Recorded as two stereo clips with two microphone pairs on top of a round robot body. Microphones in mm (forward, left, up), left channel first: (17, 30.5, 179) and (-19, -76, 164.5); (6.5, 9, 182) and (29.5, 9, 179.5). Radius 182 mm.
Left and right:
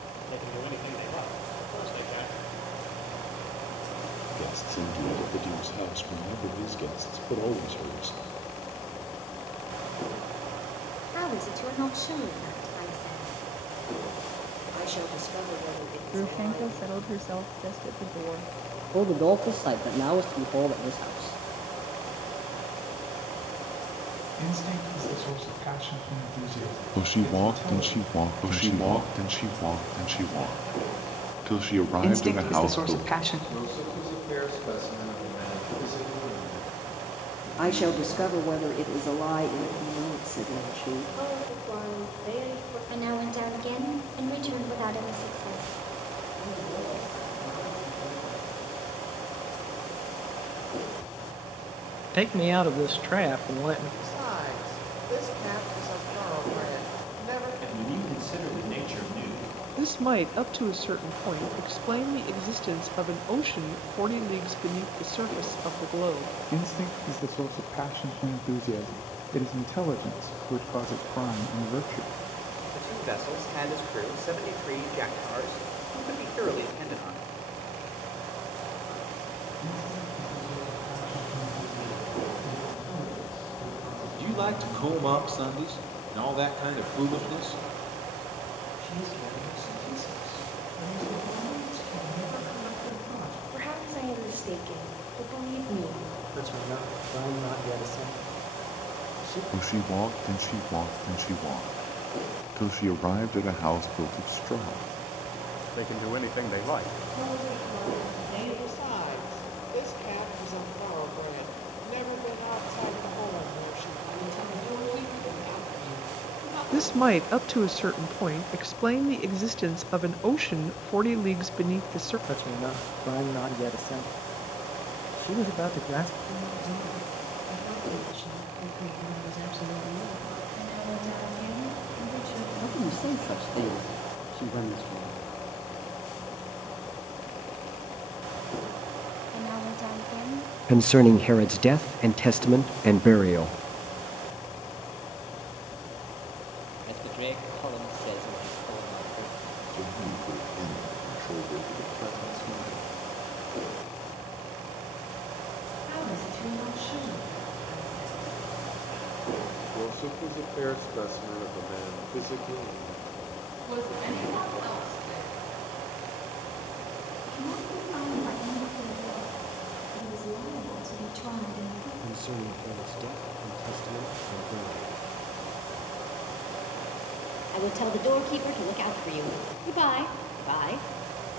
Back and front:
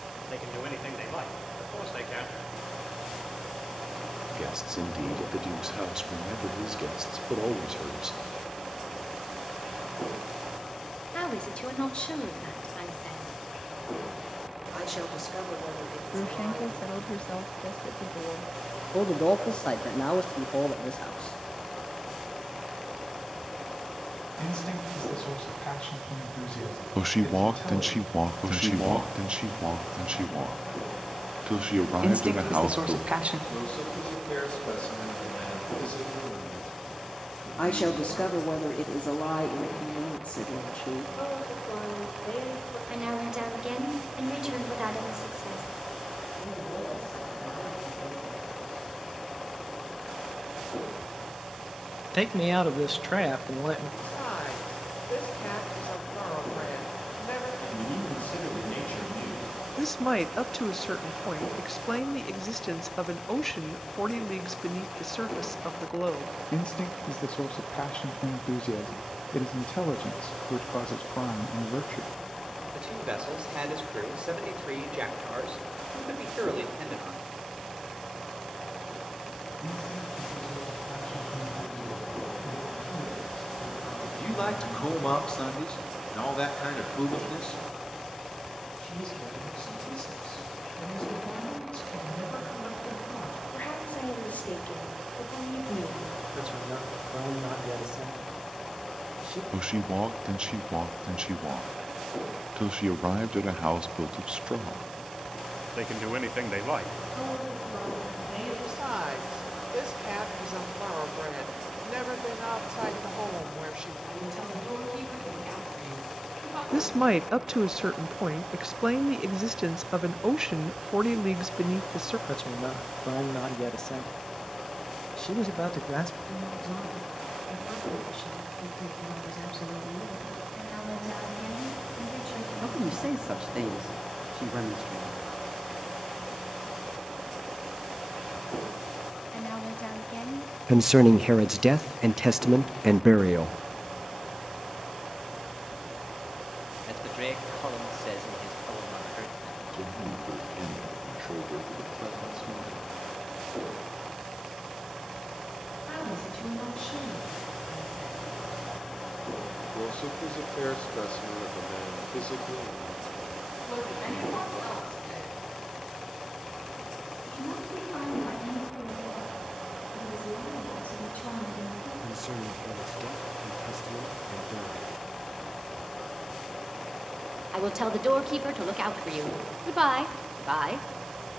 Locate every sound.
0.3 s a man speaking: 110° left, 3 m
4.3 s a man speaking: 60° left, 2 m
11.1 s a woman speaking: 135° left, 2 m
14.7 s a woman speaking: 95° right, 3 m
16.1 s a woman speaking: 155° right, 0.8 m
18.9 s a man speaking: 135° right, 1.1 m
24.4 s a man speaking: 130° right, 4 m
26.9 s a man speaking: 85° left, 0.8 m
28.4 s a man speaking: 35° right, 1.7 m
32.0 s a man speaking: 15° right, 1.8 m
33.5 s a man speaking: 145° left, 5 m
37.6 s a woman speaking: 155° left, 1.7 m
41.2 s a woman speaking: straight behind, 2.5 m
42.9 s a woman speaking: 65° right, 3 m
46.4 s a man speaking: 175° left, 7 m
52.1 s a man speaking: 65° right, 1.3 m
54.0 s a woman speaking: 165° right, 2.5 m
57.6 s a man speaking: 175° left, 5.5 m
59.8 s a woman speaking: 100° right, 1.2 m
66.5 s a man speaking: 140° left, 1.1 m
72.7 s a man speaking: 40° right, 3 m
79.6 s a man speaking: 165° right, 8 m
84.2 s a man speaking: 125° right, 2.5 m
88.8 s a man speaking: 130° right, 7 m
93.5 s a woman speaking: 175° left, 3 m
96.3 s a man speaking: 50° right, 2.5 m
99.5 s a man speaking: 10° left, 1.2 m
105.8 s a man speaking: 25° left, 1.2 m
107.2 s a woman speaking: 85° right, 7 m
108.6 s a woman speaking: 55° left, 2.5 m
114.1 s a woman speaking: 75° right, 6 m
116.7 s a woman speaking: 35° right, 0.8 m
122.3 s a man speaking: 135° left, 1.4 m
126.3 s a woman speaking: 115° right, 3 m
130.6 s a woman speaking: 100° right, 9.5 m
132.6 s a man speaking: 40° left, 2.0 m
139.3 s a woman speaking: 150° right, 1.9 m
140.7 s a man speaking: 15° right, 0.8 m
146.8 s a man speaking: 90° left, 1.5 m
149.7 s a man speaking: 55° right, 2.5 m
155.9 s a woman speaking: 125° right, 8.5 m
159.7 s a man speaking: 145° left, 2.0 m
163.7 s a woman speaking: 135° right, 5.5 m
167.3 s a woman speaking: 160° left, 7 m
172.0 s a man speaking: 80° right, 2 m
177.5 s a woman speaking: 70° left, 1.9 m